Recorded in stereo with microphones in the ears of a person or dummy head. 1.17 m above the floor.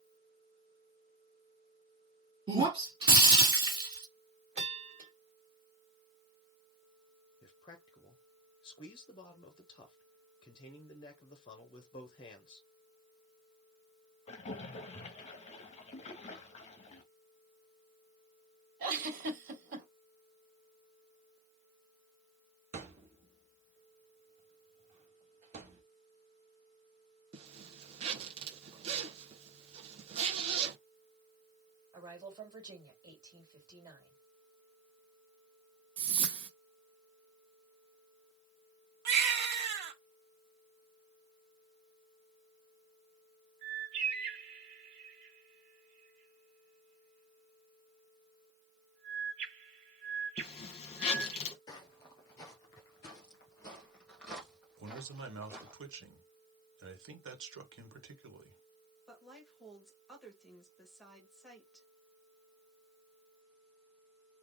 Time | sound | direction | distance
2.5 | breaking glass | 25° right (ahead or behind) | 2.5 m
4.5 | a bell | 35° right (ahead or behind) | 1.7 m
7.4 | a man speaking | 25° left (ahead or behind) | 0.7 m
14.3 | a splash | 35° left (ahead or behind) | 0.8 m
18.8 | a giggle | 50° right (ahead or behind) | 1.6 m
22.7 | a thud | 40° right (ahead or behind) | 0.9 m
27.3 | a zipper | 35° right (ahead or behind) | 0.7 m
31.9 | a woman speaking | 25° right (ahead or behind) | 2 m
36.0 | a whoosh | 30° right (ahead or behind) | 0.8 m
39.0 | a baby crying | 60° right (ahead or behind) | 1.0 m
43.6 | a bird | 35° right (ahead or behind) | 0.9 m
50.4 | a zipper | 35° left (ahead or behind) | 0.9 m
51.7 | footsteps | 25° left (ahead or behind) | 1.4 m
54.8 | a man speaking | 70° right (ahead or behind) | 1.2 m
59.1 | a woman speaking | centre (ahead or behind) | 1.6 m